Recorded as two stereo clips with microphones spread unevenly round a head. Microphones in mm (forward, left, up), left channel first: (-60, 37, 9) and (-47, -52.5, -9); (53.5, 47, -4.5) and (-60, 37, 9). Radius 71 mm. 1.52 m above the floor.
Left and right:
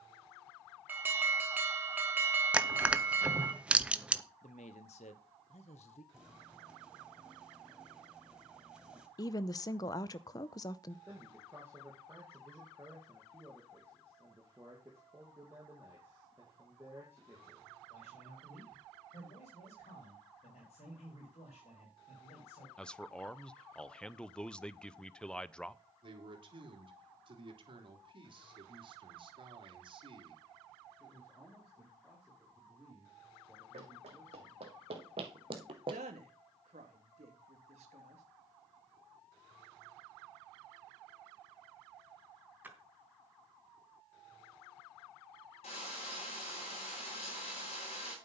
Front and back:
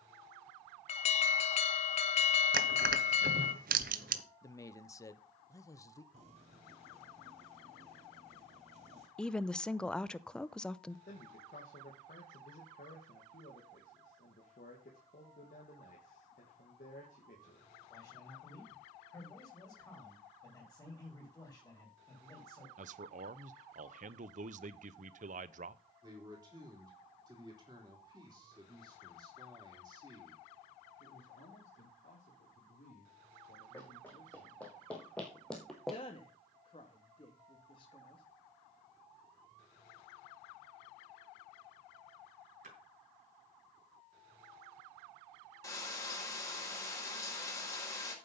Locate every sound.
0.9 s an alarm: 15° right, 1.1 m
2.5 s crushing: 160° right, 0.9 m
4.4 s a man speaking: 65° left, 0.9 m
6.1 s boiling: 165° right, 2.5 m
9.2 s a woman speaking: 90° left, 0.6 m
11.1 s a man speaking: 10° right, 2.5 m
17.9 s a man speaking: 65° left, 5.5 m
22.8 s a man speaking: 175° left, 0.7 m
26.0 s a man speaking: 110° right, 3.5 m
31.0 s a man speaking: 10° left, 3.5 m
33.7 s running footsteps: 75° right, 4 m; by 36.0 s 90° right, 1.9 m
35.9 s a woman speaking: 55° right, 2 m
42.6 s a splash: 155° right, 3 m
45.6 s frying: 70° left, 5 m